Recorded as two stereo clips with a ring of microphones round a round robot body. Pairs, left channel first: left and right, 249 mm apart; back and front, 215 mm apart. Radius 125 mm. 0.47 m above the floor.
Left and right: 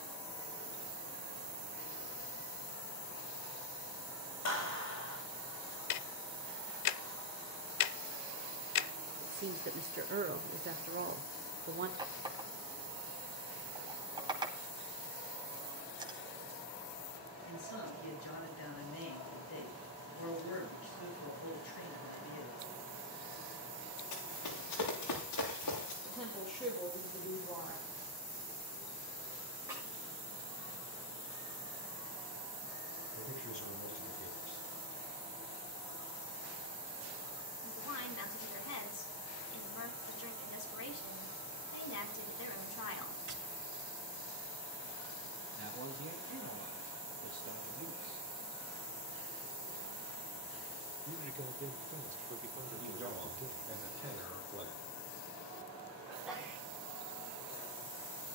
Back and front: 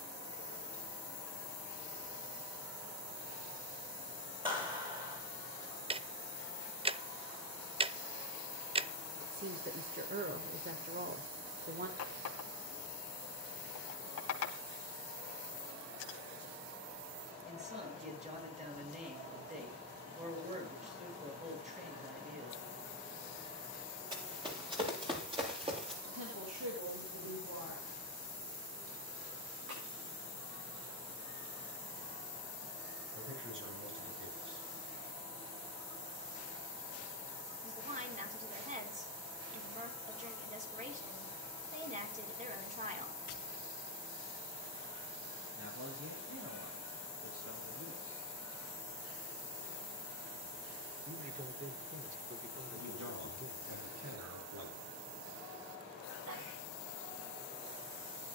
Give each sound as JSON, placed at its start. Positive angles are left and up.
{"t": 4.5, "sound": "a clap", "azimuth_deg": 70, "distance_m": 8.5}
{"t": 5.9, "sound": "ticking", "azimuth_deg": 65, "distance_m": 0.6}
{"t": 9.2, "sound": "a woman speaking", "azimuth_deg": -45, "distance_m": 1.2}
{"t": 12.0, "sound": "a running tap", "azimuth_deg": -165, "distance_m": 1.8}
{"t": 17.4, "sound": "a man speaking", "azimuth_deg": 55, "distance_m": 8.0}
{"t": 24.1, "sound": "running footsteps", "azimuth_deg": 70, "distance_m": 5.5}
{"t": 26.1, "sound": "a woman speaking", "azimuth_deg": 0, "distance_m": 5.0}
{"t": 29.7, "sound": "a snare drum", "azimuth_deg": -10, "distance_m": 7.5}
{"t": 33.1, "sound": "a man speaking", "azimuth_deg": 30, "distance_m": 8.0}
{"t": 37.6, "sound": "a woman speaking", "azimuth_deg": 55, "distance_m": 4.5}
{"t": 43.3, "sound": "tapping", "azimuth_deg": -135, "distance_m": 3.0}
{"t": 45.5, "sound": "a man speaking", "azimuth_deg": -40, "distance_m": 5.5}
{"t": 51.1, "sound": "a man speaking", "azimuth_deg": -40, "distance_m": 1.4}
{"t": 52.7, "sound": "a man speaking", "azimuth_deg": -10, "distance_m": 5.5}
{"t": 56.1, "sound": "a sneeze", "azimuth_deg": 0, "distance_m": 4.5}